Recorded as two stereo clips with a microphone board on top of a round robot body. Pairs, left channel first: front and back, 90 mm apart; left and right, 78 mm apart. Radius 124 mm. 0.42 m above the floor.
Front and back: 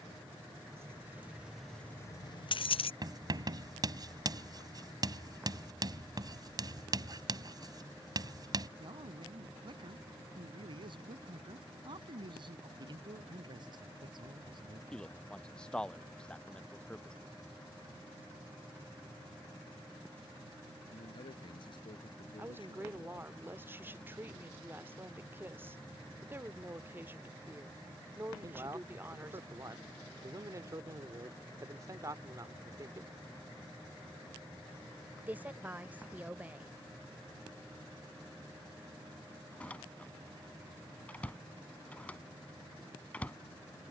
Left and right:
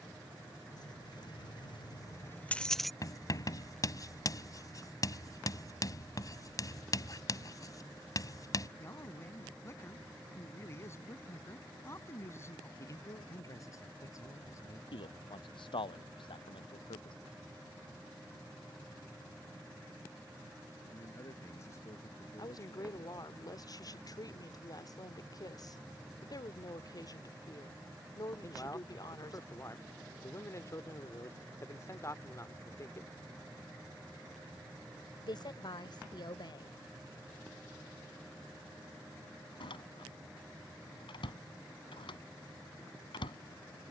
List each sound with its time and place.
0.7 s keys jangling: 120° left; by 2.9 s straight ahead
3.0 s writing: 135° left
8.8 s a man speaking: 150° left
12.8 s a man speaking: 140° left
14.9 s a man speaking: 80° left
20.9 s a man speaking: 35° left
22.4 s a woman speaking: 120° left
28.4 s a man speaking: 135° left
35.2 s a woman speaking: 110° left
39.6 s a door slam: 75° left